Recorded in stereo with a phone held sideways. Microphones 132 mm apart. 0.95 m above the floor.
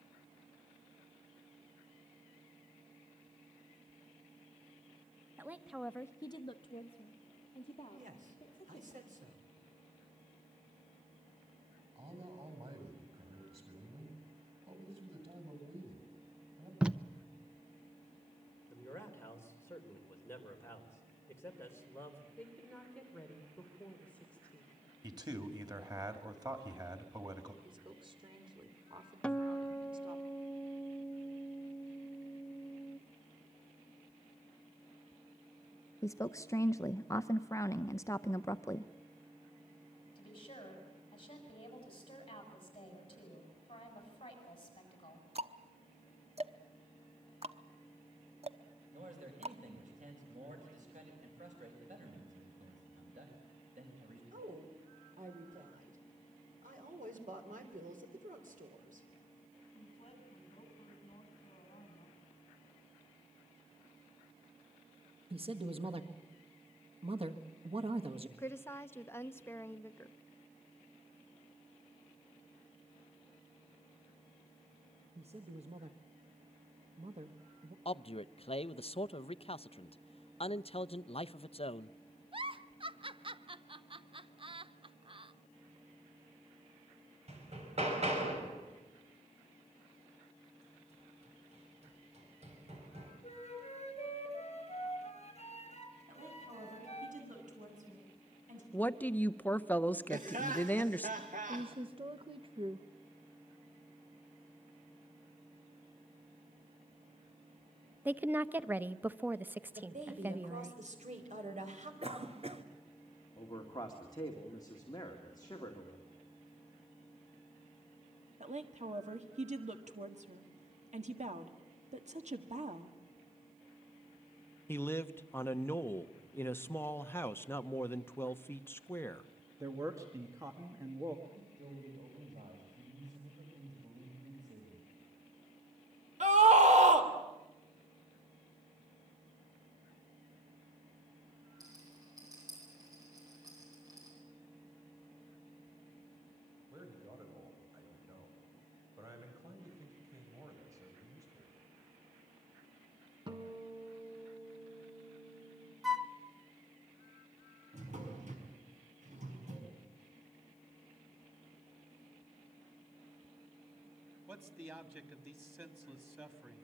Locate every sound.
5.4 s a woman speaking: 15° right (ahead or behind), 1.0 m; by 8.9 s 40° left (ahead or behind), 3.5 m
7.9 s a man speaking: 70° right (ahead or behind), 4 m
11.9 s a man speaking: 45° right (ahead or behind), 7 m
16.8 s tape being pulled: 5° right (ahead or behind), 0.7 m
18.7 s a man speaking: 20° left (ahead or behind), 3.5 m
22.4 s a woman speaking: 10° left (ahead or behind), 3.5 m
25.0 s a man speaking: 30° right (ahead or behind), 2.5 m
27.6 s a woman speaking: 40° right (ahead or behind), 2.5 m
29.2 s a guitar: 10° left (ahead or behind), 0.7 m
36.0 s a woman speaking: 25° left (ahead or behind), 0.6 m
40.1 s a woman speaking: 40° left (ahead or behind), 7.5 m
45.4 s ticking: 50° right (ahead or behind), 0.9 m
48.9 s a man speaking: 70° right (ahead or behind), 5 m
54.3 s a woman speaking: 80° right, 4 m
59.7 s a woman speaking: 45° left (ahead or behind), 8.5 m
65.3 s a man speaking: 45° right (ahead or behind), 1.6 m
68.4 s a woman speaking: 20° left (ahead or behind), 1.0 m
75.2 s a man speaking: 50° right (ahead or behind), 1.2 m
77.8 s a man speaking: 50° left (ahead or behind), 0.5 m
82.3 s a giggle: 40° right (ahead or behind), 0.7 m
87.3 s hammering: 55° right (ahead or behind), 6 m
93.2 s a flute: 50° left (ahead or behind), 6 m
96.1 s a woman speaking: 75° right (ahead or behind), 8 m
98.7 s a woman speaking: 15° left (ahead or behind), 0.7 m
100.1 s laughter: 80° right, 1.5 m
101.5 s a woman speaking: 40° right (ahead or behind), 1.0 m
108.0 s a woman speaking: 15° right (ahead or behind), 0.7 m
109.8 s a woman speaking: 65° right (ahead or behind), 4 m
112.0 s a cough: 50° right (ahead or behind), 2.5 m
113.4 s a man speaking: 30° left (ahead or behind), 2.5 m
118.4 s a woman speaking: 60° right (ahead or behind), 1.8 m
124.7 s a man speaking: 20° left (ahead or behind), 1.0 m
129.6 s a man speaking: 25° right (ahead or behind), 1.8 m
131.2 s a man speaking: 65° right (ahead or behind), 4.5 m
136.2 s a scream: 60° right (ahead or behind), 3 m
141.6 s a rattle: 25° right (ahead or behind), 9.5 m
146.7 s a man speaking: 25° right (ahead or behind), 6 m
153.3 s a guitar: 35° right (ahead or behind), 3 m
155.8 s a flute: centre (ahead or behind), 1.0 m
157.7 s a drawer: 65° right (ahead or behind), 4.5 m
164.3 s a man speaking: 15° right (ahead or behind), 1.8 m